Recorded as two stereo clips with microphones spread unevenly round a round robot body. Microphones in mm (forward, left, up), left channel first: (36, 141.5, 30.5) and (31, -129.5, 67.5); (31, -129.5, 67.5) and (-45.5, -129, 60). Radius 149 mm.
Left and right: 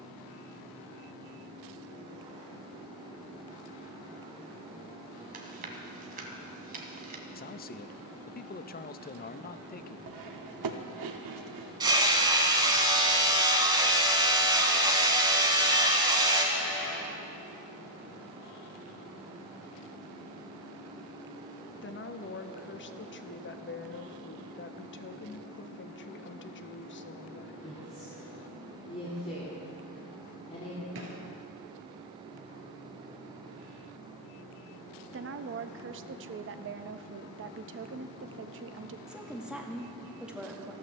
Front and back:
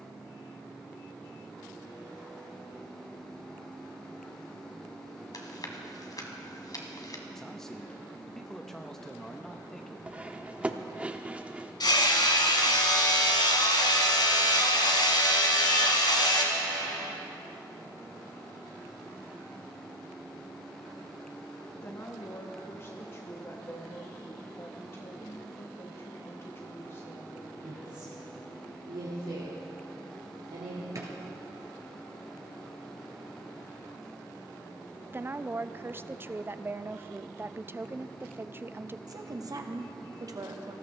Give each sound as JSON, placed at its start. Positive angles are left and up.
{"t": 5.3, "sound": "chewing", "azimuth_deg": -35, "distance_m": 1.9}
{"t": 7.3, "sound": "a man speaking", "azimuth_deg": 90, "distance_m": 0.7}
{"t": 10.1, "sound": "cutlery clinking", "azimuth_deg": -105, "distance_m": 1.1}
{"t": 11.8, "sound": "hammering", "azimuth_deg": -20, "distance_m": 1.8}
{"t": 21.8, "sound": "a woman speaking", "azimuth_deg": 60, "distance_m": 1.1}
{"t": 27.6, "sound": "a woman speaking", "azimuth_deg": 160, "distance_m": 2.0}
{"t": 30.9, "sound": "a drawer", "azimuth_deg": -135, "distance_m": 3.5}
{"t": 35.1, "sound": "a woman speaking", "azimuth_deg": -130, "distance_m": 0.7}
{"t": 39.1, "sound": "a woman speaking", "azimuth_deg": 175, "distance_m": 1.6}